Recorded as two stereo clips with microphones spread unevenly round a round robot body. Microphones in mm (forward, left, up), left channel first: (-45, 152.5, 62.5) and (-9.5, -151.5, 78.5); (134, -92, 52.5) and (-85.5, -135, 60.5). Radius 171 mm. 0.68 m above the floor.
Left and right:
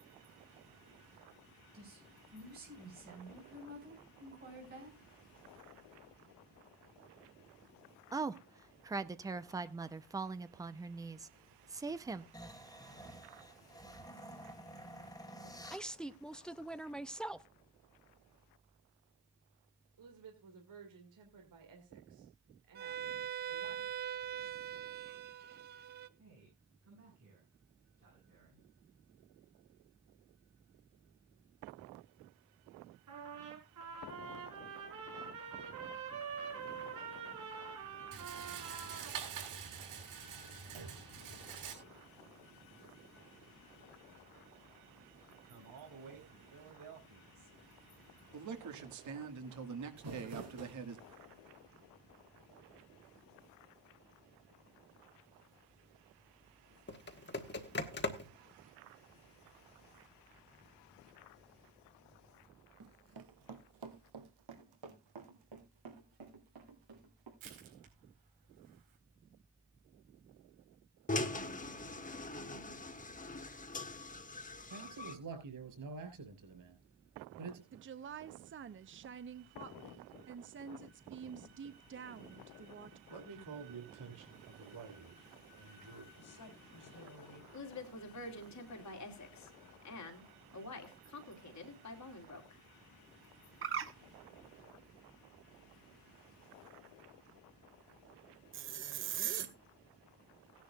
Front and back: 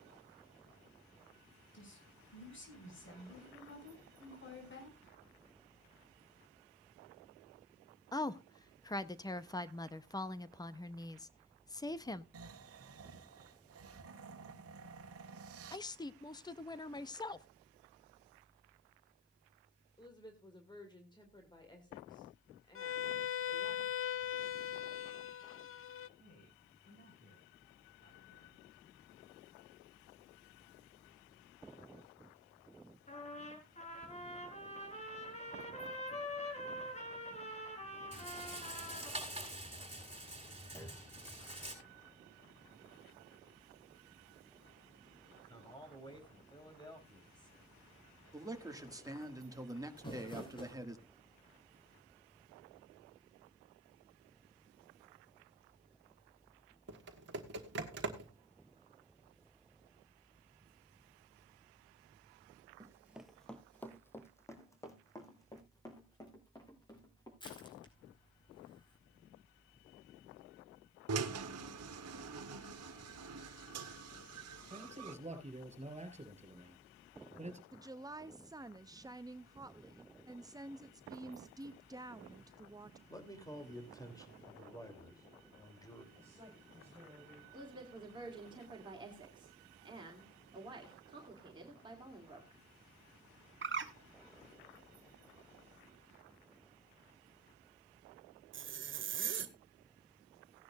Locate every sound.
1.7 s a woman speaking: 20° right, 6 m
8.1 s a woman speaking: 15° right, 0.8 m
12.3 s snoring: 175° left, 1.3 m
15.7 s a woman speaking: 25° left, 0.6 m
20.0 s a woman speaking: 60° right, 2.5 m
22.8 s a violin: 20° right, 0.6 m
26.2 s a man speaking: 35° right, 9 m
33.1 s a trumpet: 50° right, 4.5 m
38.1 s a rattle: 105° right, 6.5 m
40.8 s a clunk: 70° right, 3.5 m
45.3 s a man speaking: 60° right, 5.5 m
48.3 s a man speaking: 95° right, 1.8 m
50.0 s crumpling: 60° right, 4 m
56.9 s typing on a keyboard: 150° left, 1.3 m
62.8 s running footsteps: 105° right, 0.8 m; by 67.3 s 60° right, 6 m
67.4 s crushing: 60° right, 4.5 m
71.1 s a drill: 160° left, 1.0 m
74.7 s a man speaking: 110° right, 6 m
77.7 s a woman speaking: 100° right, 0.7 m
83.1 s a man speaking: 65° right, 3 m
86.2 s a woman speaking: 115° left, 4 m
87.5 s a woman speaking: 120° left, 2.5 m
93.6 s a bird: 135° right, 1.3 m
98.5 s a zipper: 135° right, 1.4 m